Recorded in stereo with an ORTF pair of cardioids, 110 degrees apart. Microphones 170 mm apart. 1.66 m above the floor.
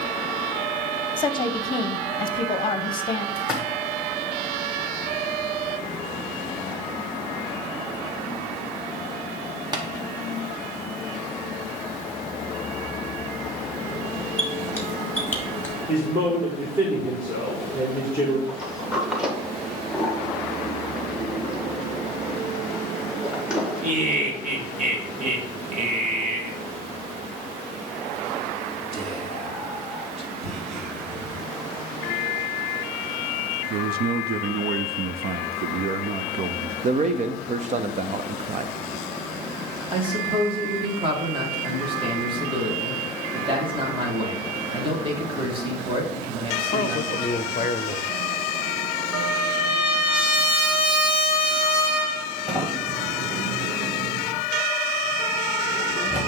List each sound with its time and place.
1.2 s a woman speaking: 30° left, 1.0 m
3.4 s a splash: 5° right, 1.9 m
9.7 s tapping: 25° right, 1.1 m
14.4 s a squeak: 15° left, 2 m
15.9 s a man speaking: 15° right, 2 m
18.5 s a sliding door: 5° right, 1.7 m
23.8 s laughter: 50° right, 1.9 m
28.9 s whispering: 35° right, 3.5 m
33.7 s a man speaking: 65° right, 0.5 m
36.8 s a man speaking: 45° right, 0.7 m
39.9 s a man speaking: 30° right, 2 m
46.7 s a man speaking: 55° left, 0.5 m
49.1 s a trumpet: 5° right, 1.5 m
52.5 s a sliding door: straight ahead, 3 m